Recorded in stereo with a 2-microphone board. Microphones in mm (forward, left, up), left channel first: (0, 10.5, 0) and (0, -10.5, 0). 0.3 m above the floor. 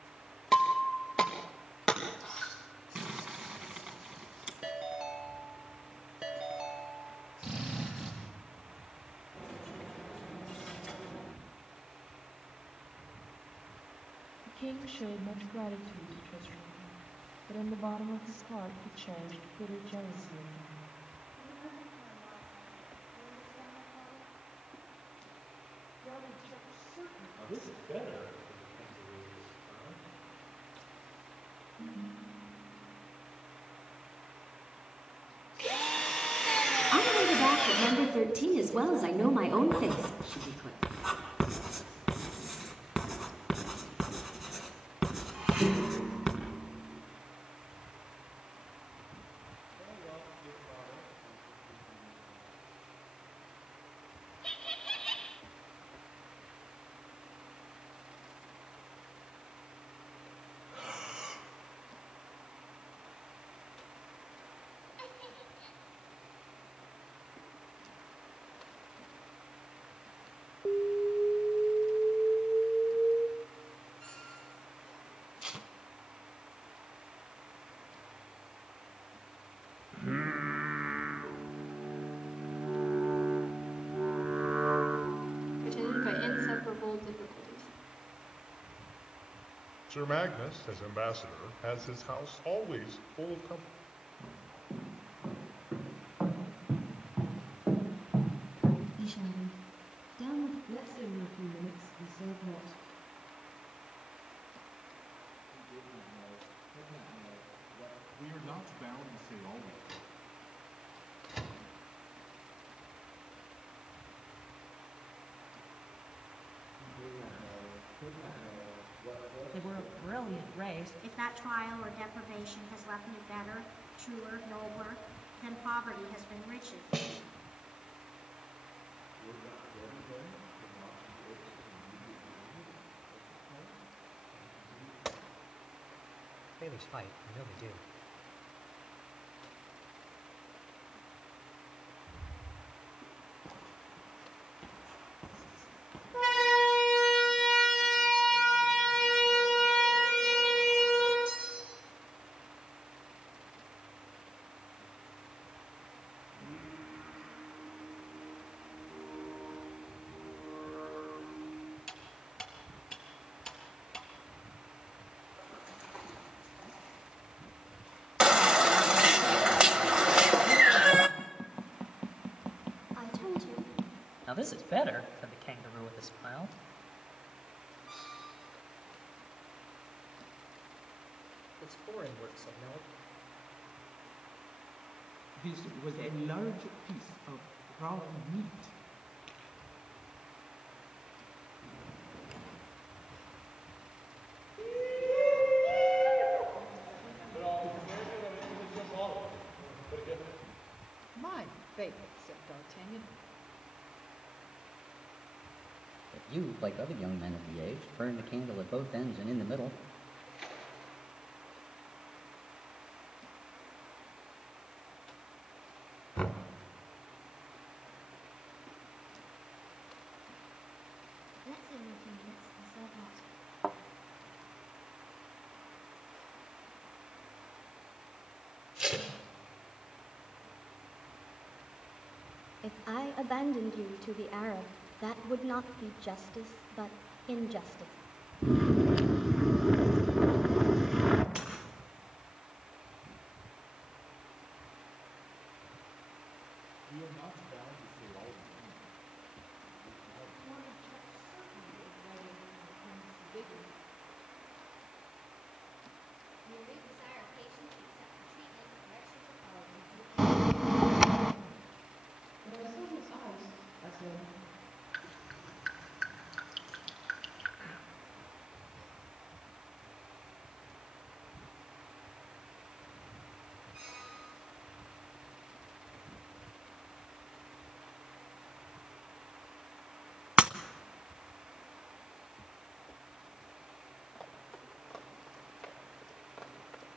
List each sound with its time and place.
0.5 s breaking glass: 10° left (ahead or behind), 4.5 m
3.0 s crumpling: 65° right (ahead or behind), 2.5 m
4.6 s a ringtone: 40° right (ahead or behind), 1.5 m
7.4 s a drill: 80° right, 8.5 m
9.3 s a dropped coin: 5° right (ahead or behind), 2 m
14.5 s a woman speaking: 20° left (ahead or behind), 1.8 m
21.4 s a woman speaking: 40° right (ahead or behind), 9.5 m
26.0 s a woman speaking: 20° right (ahead or behind), 7 m
27.4 s a man speaking: 80° right, 9.5 m
31.8 s a ringtone: 5° left (ahead or behind), 5 m
35.6 s a drill: 20° left (ahead or behind), 4.5 m
36.9 s a woman speaking: 50° right (ahead or behind), 3 m
39.7 s writing: 5° right (ahead or behind), 3.5 m
45.3 s dishes clattering: 70° right (ahead or behind), 4 m
49.8 s a man speaking: 15° right (ahead or behind), 9.5 m
54.4 s laughter: 30° left (ahead or behind), 0.9 m
60.7 s breathing: 40° right (ahead or behind), 1.9 m
65.0 s a giggle: 55° left (ahead or behind), 2 m
70.7 s an alarm: 20° left (ahead or behind), 1.1 m
74.0 s a squeak: 35° left (ahead or behind), 4.5 m
75.4 s tape being pulled: 35° right (ahead or behind), 0.7 m
79.9 s singing: 80° right, 1.9 m
85.6 s a woman speaking: 40° left (ahead or behind), 2.5 m
89.9 s a man speaking: 25° left (ahead or behind), 1.3 m
94.2 s footsteps: 80° right, 5 m; by 98.9 s 5° left (ahead or behind), 1.2 m
99.0 s a woman speaking: 40° right (ahead or behind), 3 m
100.7 s a woman speaking: 10° right (ahead or behind), 3 m
105.5 s a man speaking: centre (ahead or behind), 8 m
108.2 s a man speaking: 65° right (ahead or behind), 3 m
109.9 s a microwave: 30° right (ahead or behind), 1.7 m
116.8 s a man speaking: 60° right (ahead or behind), 9 m
119.5 s a woman speaking: 5° right (ahead or behind), 1.9 m
121.0 s a woman speaking: 55° right (ahead or behind), 3 m
126.9 s a snare drum: 25° right (ahead or behind), 1.5 m
129.2 s a man speaking: 35° right (ahead or behind), 9 m
135.1 s a gunshot: 20° right (ahead or behind), 1.2 m
136.6 s a man speaking: 35° left (ahead or behind), 1.2 m
142.1 s footsteps: 5° left (ahead or behind), 0.9 m
143.4 s writing: 35° right (ahead or behind), 9 m
146.1 s a siren: 20° right (ahead or behind), 6.5 m; by 151.2 s 5° left (ahead or behind), 7.5 m
151.2 s a bell: 80° right, 4.5 m
156.3 s singing: 45° right (ahead or behind), 9.5 m
161.9 s cutlery clinking: 20° left (ahead or behind), 3.5 m
165.4 s a splash: 80° right, 9 m
168.2 s a baby crying: 45° right (ahead or behind), 0.6 m
171.2 s tapping: 85° right, 1.2 m
172.9 s a woman speaking: 20° right (ahead or behind), 3.5 m
174.3 s a man speaking: 15° left (ahead or behind), 1.5 m
177.9 s a squeak: 5° right (ahead or behind), 1.3 m
181.6 s a man speaking: 25° left (ahead or behind), 1.4 m
185.4 s a woman speaking: 70° right (ahead or behind), 2.5 m
189.3 s tapping: 40° right (ahead or behind), 6 m
191.6 s a bell: 45° right (ahead or behind), 5.5 m
194.6 s a shout: 40° left (ahead or behind), 5 m
201.2 s a woman speaking: 15° left (ahead or behind), 0.9 m
206.1 s a man speaking: 35° right (ahead or behind), 1.1 m
210.1 s a splash: 25° right (ahead or behind), 4.5 m
216.2 s knocking: 55° left (ahead or behind), 1.8 m
221.4 s a woman speaking: 65° right (ahead or behind), 3 m
223.6 s a thud: 30° right (ahead or behind), 1.0 m
228.8 s tape being pulled: 50° right (ahead or behind), 3 m
232.6 s a woman speaking: 15° left (ahead or behind), 1.6 m
238.4 s snoring: 30° right (ahead or behind), 1.0 m
241.3 s breaking glass: 70° right (ahead or behind), 4.5 m
246.9 s a man speaking: 65° right (ahead or behind), 6.5 m
250.4 s a woman speaking: 80° right, 9.5 m
256.4 s a woman speaking: 65° right (ahead or behind), 6.5 m
260.2 s a bell: 25° right (ahead or behind), 0.5 m
262.4 s a woman speaking: 55° right (ahead or behind), 9.5 m
264.9 s dripping: 5° right (ahead or behind), 1.9 m
267.6 s whispering: 10° left (ahead or behind), 2.5 m
273.7 s a squeak: 60° right (ahead or behind), 4.5 m
280.4 s breaking glass: 65° right (ahead or behind), 0.6 m
284.1 s running footsteps: 15° left (ahead or behind), 5.5 m; by 286.9 s 10° left (ahead or behind), 7.5 m